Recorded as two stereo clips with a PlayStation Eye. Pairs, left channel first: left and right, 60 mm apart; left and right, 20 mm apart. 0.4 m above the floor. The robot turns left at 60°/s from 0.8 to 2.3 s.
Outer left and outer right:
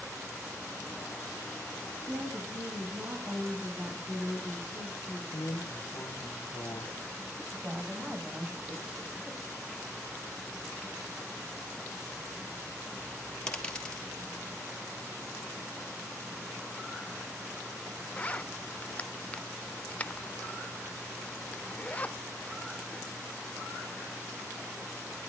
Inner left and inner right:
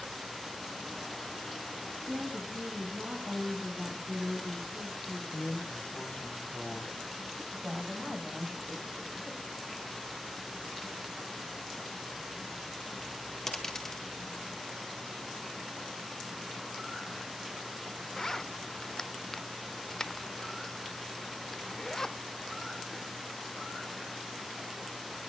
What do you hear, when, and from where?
2.0 s a woman speaking: 55° right (ahead or behind), 3.5 m; by 5.2 s 40° right (ahead or behind), 3.5 m
5.3 s a drawer: 70° left (ahead or behind), 1.3 m
7.4 s a woman speaking: 25° right (ahead or behind), 3.5 m
13.5 s a dropped coin: 15° left (ahead or behind), 2.5 m
18.2 s a zipper: 25° left (ahead or behind), 0.7 m